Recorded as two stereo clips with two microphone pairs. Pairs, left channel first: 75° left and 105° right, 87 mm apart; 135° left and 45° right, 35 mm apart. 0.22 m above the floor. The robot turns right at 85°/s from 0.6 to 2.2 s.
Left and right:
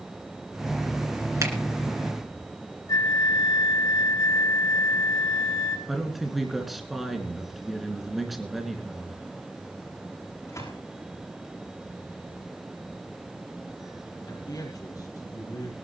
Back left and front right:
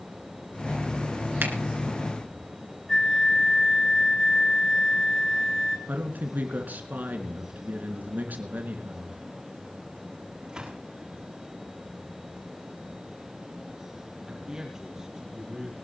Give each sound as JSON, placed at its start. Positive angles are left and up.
{"t": 1.4, "sound": "a finger snap", "azimuth_deg": -60, "distance_m": 2.0}
{"t": 2.9, "sound": "a flute", "azimuth_deg": 65, "distance_m": 1.9}
{"t": 5.9, "sound": "a man speaking", "azimuth_deg": -20, "distance_m": 3.0}
{"t": 10.5, "sound": "a gunshot", "azimuth_deg": 25, "distance_m": 7.5}
{"t": 14.3, "sound": "a man speaking", "azimuth_deg": 30, "distance_m": 6.0}